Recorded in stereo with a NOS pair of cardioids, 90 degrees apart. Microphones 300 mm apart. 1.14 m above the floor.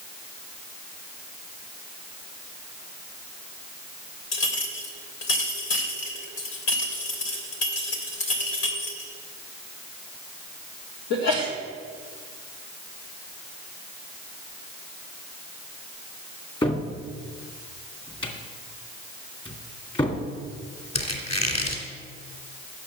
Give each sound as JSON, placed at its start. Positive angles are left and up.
{"t": 4.3, "sound": "a clink", "azimuth_deg": 60, "distance_m": 2.5}
{"t": 11.1, "sound": "a sneeze", "azimuth_deg": 65, "distance_m": 3.0}
{"t": 16.6, "sound": "a cupboard door", "azimuth_deg": 20, "distance_m": 2.5}
{"t": 20.9, "sound": "a squeak", "azimuth_deg": 20, "distance_m": 3.0}